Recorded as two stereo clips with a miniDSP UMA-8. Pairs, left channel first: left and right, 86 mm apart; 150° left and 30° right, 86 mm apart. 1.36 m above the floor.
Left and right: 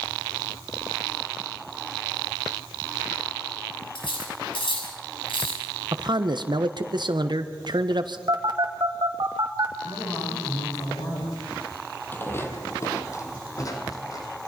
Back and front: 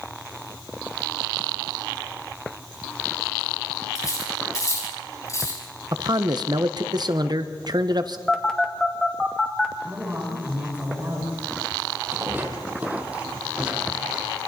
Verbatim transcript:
Upon this, Melick took the cylinder, turned it upside down.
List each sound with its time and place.
4.0 s cutlery clinking: 100° left, 5.5 m
5.9 s a man speaking: 60° right, 1.1 m
8.3 s a phone buzzing: 125° right, 2.0 m
9.8 s a woman speaking: 45° left, 7 m
12.1 s footsteps: 30° left, 2 m; by 14.5 s 50° left, 3.5 m